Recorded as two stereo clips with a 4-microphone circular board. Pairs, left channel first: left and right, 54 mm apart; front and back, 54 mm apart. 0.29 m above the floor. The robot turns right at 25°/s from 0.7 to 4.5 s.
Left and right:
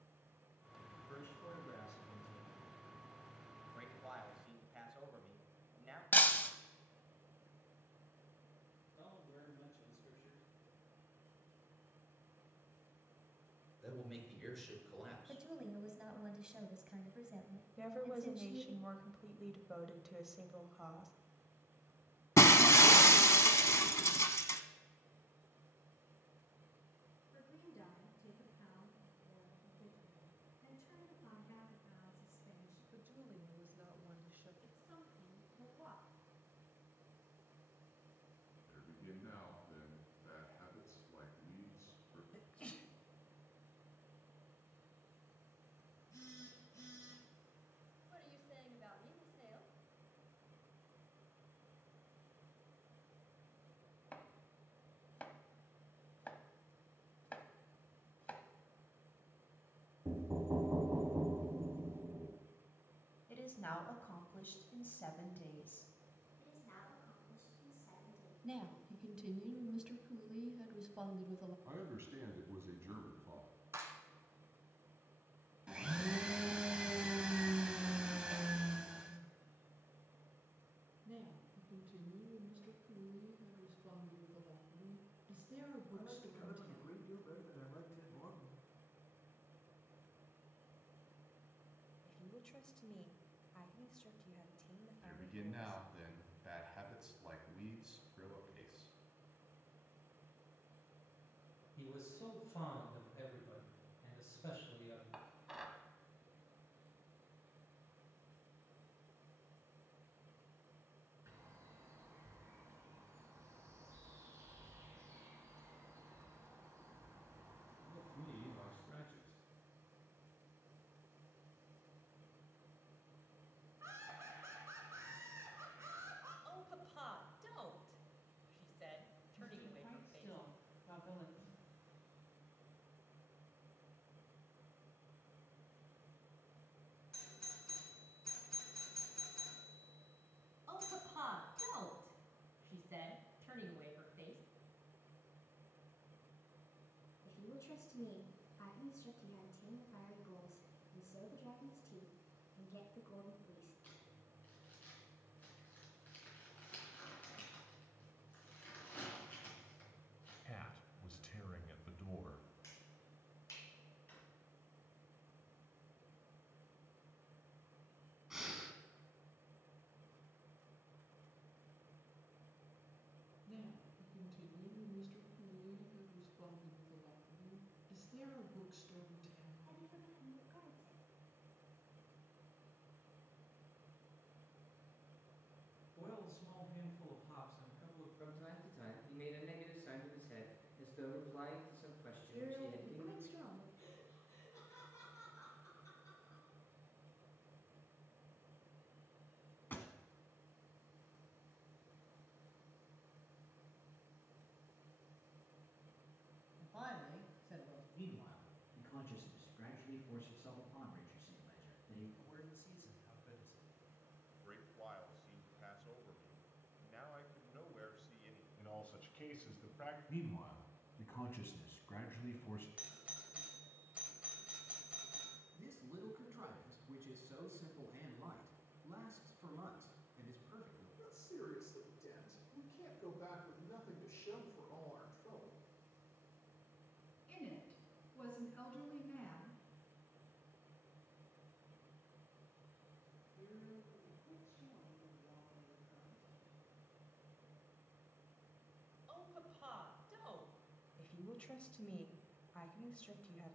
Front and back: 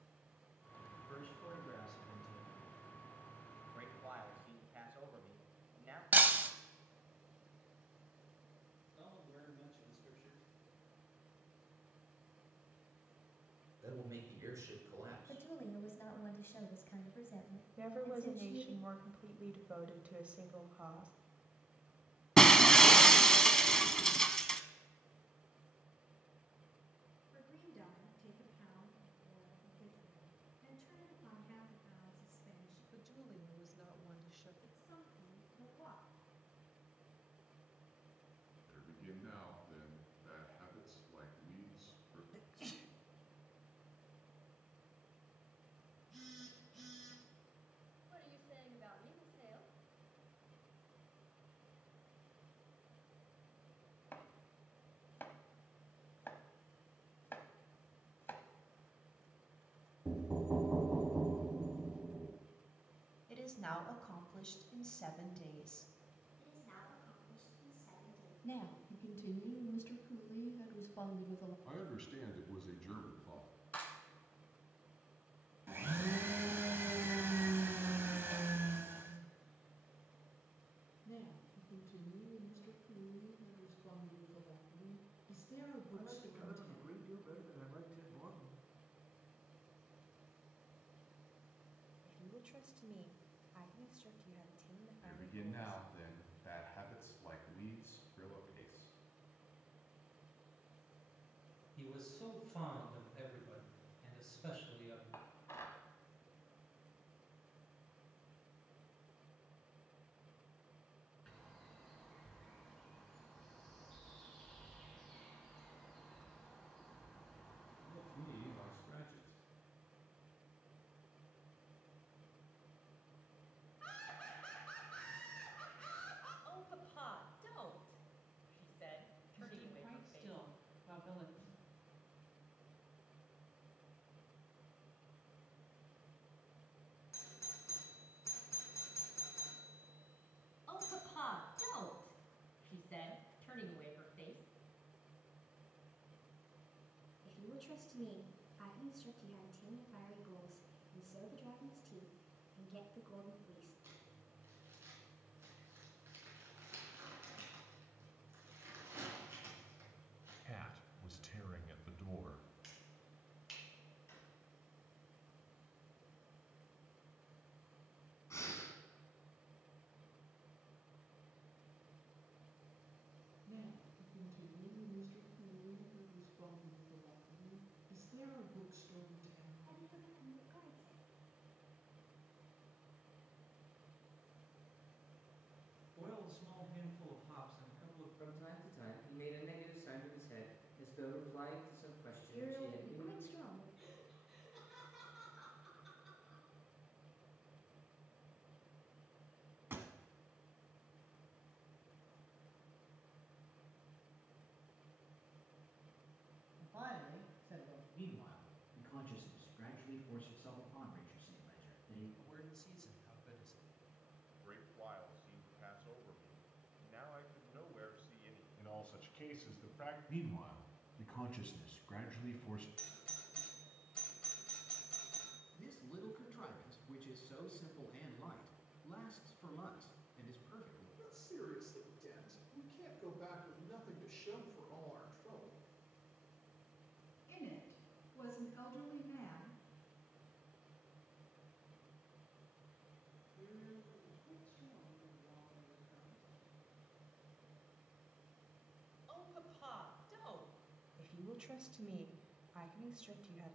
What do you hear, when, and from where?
0.9 s a man speaking: 50° left, 3.5 m; by 2.7 s 95° left, 3.5 m
3.6 s a man speaking: 170° right, 1.2 m; by 6.0 s 150° right, 1.2 m
6.1 s breaking glass: 135° left, 0.6 m
8.9 s a man speaking: 95° left, 6 m
13.8 s a man speaking: straight behind, 4 m
15.3 s a woman speaking: 20° right, 1.8 m
17.8 s a woman speaking: 160° right, 1.1 m
22.4 s breaking glass: 75° left, 0.7 m
27.3 s a woman speaking: 85° left, 5 m
32.9 s a woman speaking: 95° right, 1.1 m
34.6 s a woman speaking: 15° right, 3 m
38.7 s a man speaking: 95° left, 3.5 m
42.3 s a sneeze: 80° left, 0.9 m
46.1 s a phone buzzing: 90° left, 5.5 m
48.1 s a woman speaking: 150° right, 1.5 m
54.1 s chopping: 40° left, 1.0 m
60.0 s knocking: 110° right, 1.2 m
63.3 s a woman speaking: 65° left, 1.6 m
66.4 s a woman speaking: 65° left, 3.5 m
68.4 s a woman speaking: 15° right, 1.5 m
71.7 s a man speaking: 75° right, 2 m
73.7 s a clap: 60° right, 3 m
75.7 s a blender: 155° right, 1.2 m
81.0 s a woman speaking: 25° right, 3.5 m
85.9 s a man speaking: 115° left, 2.5 m
92.0 s a woman speaking: 145° left, 0.9 m
95.0 s a man speaking: 15° right, 2 m
101.8 s a man speaking: 80° left, 5.5 m
105.1 s dishes clattering: 10° right, 1.5 m
111.2 s a bird: 80° right, 4 m
117.8 s a man speaking: 35° left, 3.5 m
123.8 s laughter: 70° right, 3 m
126.5 s a woman speaking: 5° right, 1.6 m
129.4 s a woman speaking: 100° left, 2 m
131.4 s a snare drum: 55° left, 4.5 m
137.1 s a doorbell: 15° left, 4.5 m
140.7 s a woman speaking: 60° right, 2.5 m
147.2 s a woman speaking: 85° left, 3 m
153.8 s crumpling: 145° left, 4 m
160.4 s a man speaking: 105° left, 1.0 m
162.6 s a finger snap: 95° left, 4.5 m
164.1 s a drawer: 40° left, 4 m
168.3 s breathing: 5° right, 1.7 m
173.5 s a woman speaking: 175° right, 3 m
179.6 s a woman speaking: 145° right, 1.5 m
186.0 s a man speaking: 110° left, 4 m
188.2 s a man speaking: 35° left, 4 m
192.3 s a woman speaking: 45° right, 3 m
193.8 s laughter: 95° left, 5.5 m
199.7 s a pop: 140° left, 1.2 m
206.6 s a man speaking: 165° right, 1.5 m
207.9 s a man speaking: 55° left, 4 m
212.2 s a man speaking: 75° left, 1.9 m
214.3 s a man speaking: 175° right, 1.1 m
218.6 s a man speaking: 50° left, 1.6 m
220.1 s a man speaking: 65° left, 1.7 m
222.8 s a doorbell: 55° right, 1.6 m
225.5 s a man speaking: 70° right, 2 m
231.0 s a woman speaking: 80° left, 5.5 m
237.3 s a woman speaking: 30° left, 4 m
243.3 s a woman speaking: 60° left, 4.5 m
249.1 s a woman speaking: 95° right, 1.5 m
251.0 s a woman speaking: 125° left, 1.0 m